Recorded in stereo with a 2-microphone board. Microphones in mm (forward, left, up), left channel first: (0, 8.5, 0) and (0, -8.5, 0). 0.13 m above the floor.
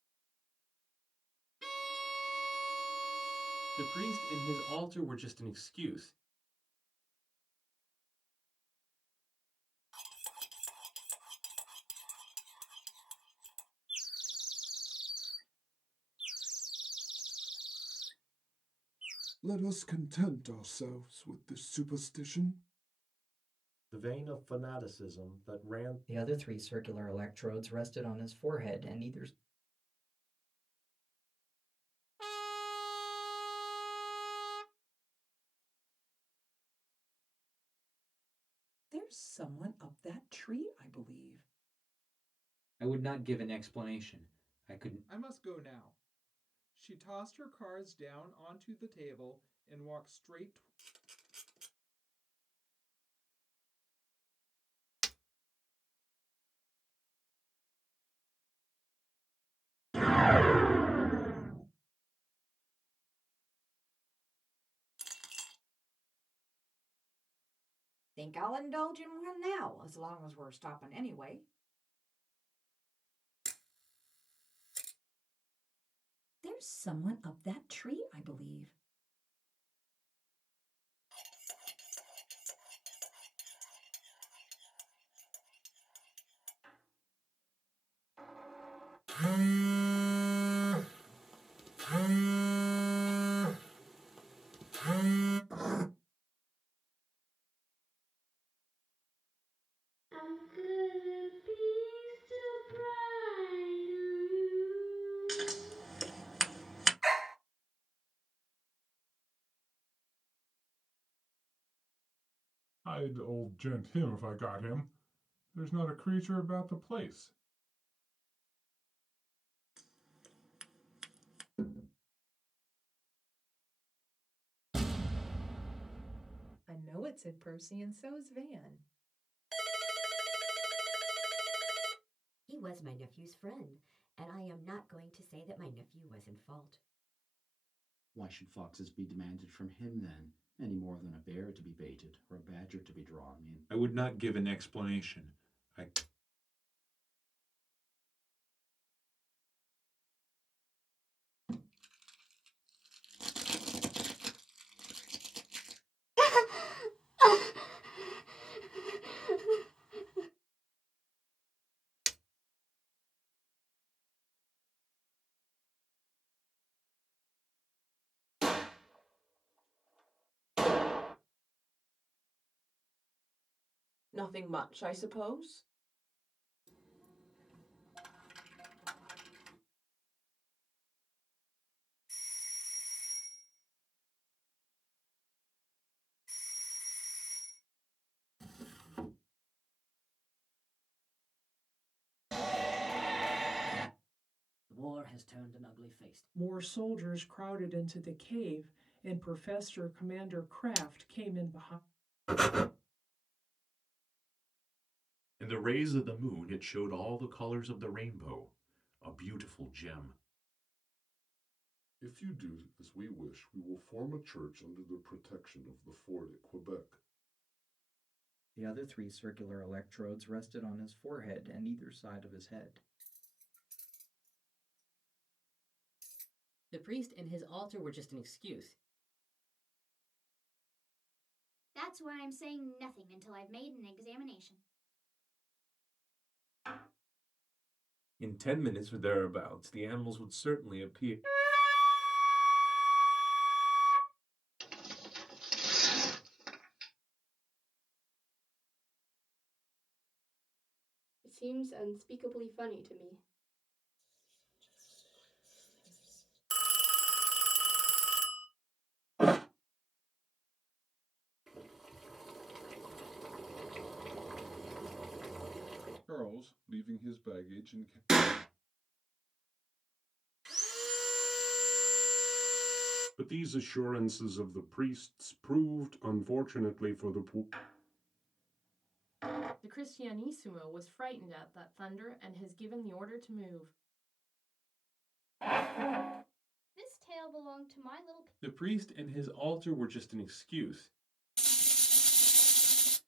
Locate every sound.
1.6 s a violin: centre (ahead or behind), 1.9 m
3.8 s a man speaking: 10° left (ahead or behind), 1.1 m
9.9 s cutlery clinking: 25° right (ahead or behind), 0.7 m
13.9 s a bird: 70° right (ahead or behind), 1.2 m
19.4 s a man speaking: 5° left (ahead or behind), 1.6 m
23.9 s a man speaking: 15° right (ahead or behind), 1.2 m
26.1 s a man speaking: 5° right (ahead or behind), 2.5 m
32.2 s a trumpet: centre (ahead or behind), 0.7 m
38.9 s a woman speaking: 10° right (ahead or behind), 1.5 m
42.8 s a man speaking: 50° right (ahead or behind), 1.8 m
45.1 s a woman speaking: 5° left (ahead or behind), 1.4 m
50.8 s a camera shutter: 35° right (ahead or behind), 1.6 m
55.0 s breaking glass: 5° left (ahead or behind), 0.9 m
59.9 s a whoosh: 15° left (ahead or behind), 0.5 m
65.0 s a clink: 25° right (ahead or behind), 0.7 m
68.2 s a woman speaking: 5° right (ahead or behind), 2 m
73.5 s a camera shutter: 20° left (ahead or behind), 0.6 m
76.4 s a woman speaking: centre (ahead or behind), 1.9 m
81.1 s cutlery clinking: 30° right (ahead or behind), 1.0 m
86.6 s a squeak: 15° right (ahead or behind), 1.8 m
89.1 s a phone buzzing: 25° right (ahead or behind), 1.1 m
95.5 s writing: 30° right (ahead or behind), 1.1 m
100.1 s singing: 5° left (ahead or behind), 0.6 m
105.3 s scissors: 10° right (ahead or behind), 0.9 m
107.0 s a dog barking: 15° right (ahead or behind), 0.6 m
112.8 s a man speaking: 15° left (ahead or behind), 1.7 m
119.8 s scissors: 35° right (ahead or behind), 0.6 m
121.6 s a thud: 25° right (ahead or behind), 1.7 m
124.7 s an explosion: 35° right (ahead or behind), 0.8 m
126.7 s a woman speaking: 25° right (ahead or behind), 1.9 m
129.5 s a ringtone: centre (ahead or behind), 1.0 m
132.5 s a woman speaking: 20° left (ahead or behind), 1.2 m
138.2 s a man speaking: 30° right (ahead or behind), 1.2 m
143.7 s a man speaking: 25° right (ahead or behind), 1.3 m
146.0 s breaking glass: 35° right (ahead or behind), 2.5 m
151.5 s tape being pulled: 35° right (ahead or behind), 1.0 m
156.2 s a gasp: 60° left (ahead or behind), 0.7 m
162.1 s breaking glass: 20° right (ahead or behind), 0.7 m
168.4 s a gunshot: 40° right (ahead or behind), 1.8 m
174.1 s a woman speaking: 20° right (ahead or behind), 1.8 m
176.7 s a dropped coin: 50° right (ahead or behind), 1.7 m
182.1 s a doorbell: centre (ahead or behind), 2.0 m
188.4 s a drawer: 15° left (ahead or behind), 0.6 m
192.3 s a shout: 15° right (ahead or behind), 2.5 m
194.7 s a man speaking: 30° right (ahead or behind), 1.2 m
196.3 s a woman speaking: 20° right (ahead or behind), 1.3 m
200.8 s breaking glass: 25° right (ahead or behind), 0.6 m
202.3 s breathing: 20° left (ahead or behind), 0.8 m
205.4 s a man speaking: 15° right (ahead or behind), 1.6 m
212.0 s a man speaking: 15° right (ahead or behind), 1.7 m
218.6 s a man speaking: centre (ahead or behind), 2 m
223.0 s keys jangling: 35° right (ahead or behind), 1.7 m
226.7 s a man speaking: 5° left (ahead or behind), 1.4 m
231.8 s a woman speaking: 30° right (ahead or behind), 1.9 m
236.7 s a squeak: 5° right (ahead or behind), 1.8 m
238.2 s a man speaking: 5° left (ahead or behind), 1.7 m
241.2 s a flute: 40° right (ahead or behind), 1.9 m
244.6 s tearing paper: 50° right (ahead or behind), 1.6 m
251.2 s a woman speaking: 35° right (ahead or behind), 2.5 m
254.0 s whispering: 20° right (ahead or behind), 2 m
256.5 s a phone ringing: 5° right (ahead or behind), 0.9 m
259.2 s a thud: 10° right (ahead or behind), 1.3 m
261.5 s boiling: 25° right (ahead or behind), 1.8 m
266.1 s a man speaking: centre (ahead or behind), 2 m
268.1 s a gunshot: 40° right (ahead or behind), 1.1 m
270.4 s sawing: 20° right (ahead or behind), 1.5 m
273.2 s a man speaking: 10° right (ahead or behind), 1.2 m
277.5 s a squeak: 20° left (ahead or behind), 0.8 m
279.6 s a woman speaking: 25° right (ahead or behind), 1.4 m
285.4 s a squeak: 35° left (ahead or behind), 0.6 m
286.8 s a woman speaking: 40° right (ahead or behind), 2 m
288.4 s a man speaking: centre (ahead or behind), 2 m
291.4 s a rattle: 50° left (ahead or behind), 0.5 m